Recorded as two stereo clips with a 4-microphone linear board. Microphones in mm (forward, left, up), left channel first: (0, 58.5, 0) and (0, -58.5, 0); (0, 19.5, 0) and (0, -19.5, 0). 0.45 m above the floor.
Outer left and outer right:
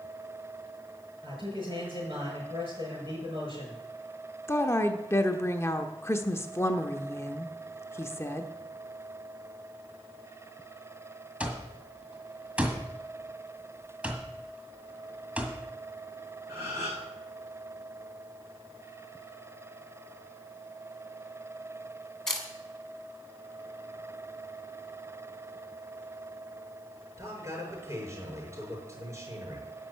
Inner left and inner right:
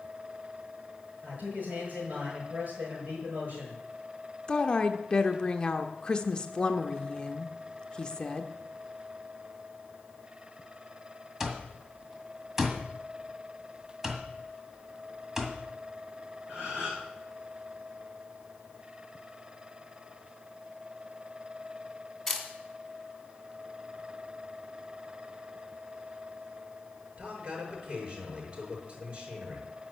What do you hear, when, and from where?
1.2 s a man speaking: 45° right (ahead or behind), 6.5 m
4.5 s a woman speaking: 25° left (ahead or behind), 0.8 m
11.4 s an alarm clock: 10° right (ahead or behind), 1.6 m
16.5 s a gasp: 20° right (ahead or behind), 5.5 m
22.3 s a camera shutter: 5° left (ahead or behind), 1.9 m
27.2 s a man speaking: 25° right (ahead or behind), 6.5 m